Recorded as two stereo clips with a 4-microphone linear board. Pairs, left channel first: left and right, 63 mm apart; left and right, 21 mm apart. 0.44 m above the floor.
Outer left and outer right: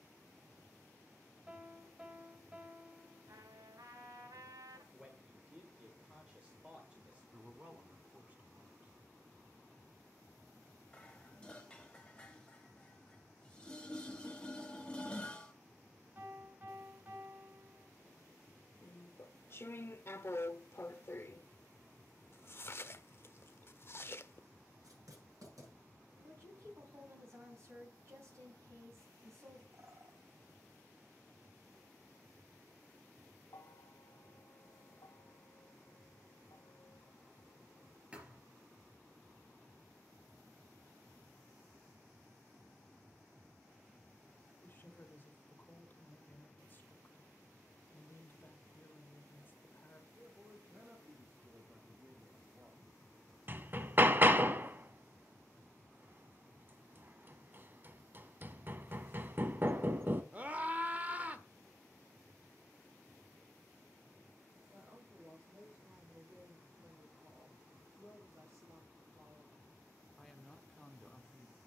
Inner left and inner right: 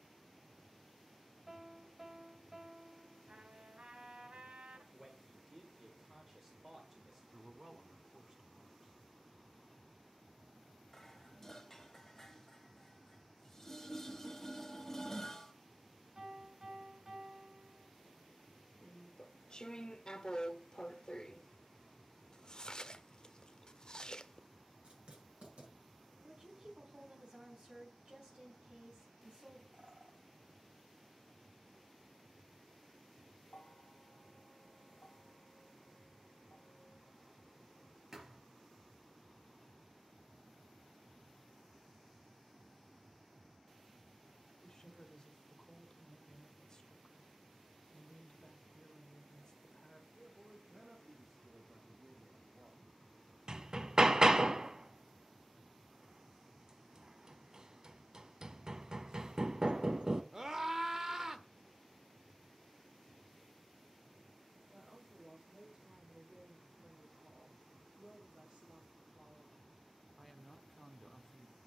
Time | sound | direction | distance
1.5 | a piano | 20° right (ahead or behind) | 1.6 m
3.3 | a trumpet | 80° right | 1.3 m
4.9 | a man speaking | 20° right (ahead or behind) | 1.6 m
7.3 | a man speaking | 25° right (ahead or behind) | 1.6 m
10.9 | dishes clattering | 15° left (ahead or behind) | 1.3 m
16.1 | a piano | 35° right (ahead or behind) | 5 m
18.8 | chewing | 40° left (ahead or behind) | 0.6 m
24.8 | writing | 65° right (ahead or behind) | 6.5 m
26.2 | a woman speaking | 55° right (ahead or behind) | 3 m
29.7 | a bird | 65° right (ahead or behind) | 3.5 m
33.5 | a bell | 65° left (ahead or behind) | 0.6 m
38.1 | a thud | 20° right (ahead or behind) | 3 m
44.6 | a woman speaking | 35° left (ahead or behind) | 1.5 m
50.1 | a man speaking | 25° right (ahead or behind) | 2.0 m
53.5 | hammering | 35° right (ahead or behind) | 0.6 m
60.3 | a scream | 25° right (ahead or behind) | 1.1 m
64.7 | a woman speaking | 50° right (ahead or behind) | 5.5 m
70.2 | a woman speaking | centre (ahead or behind) | 0.9 m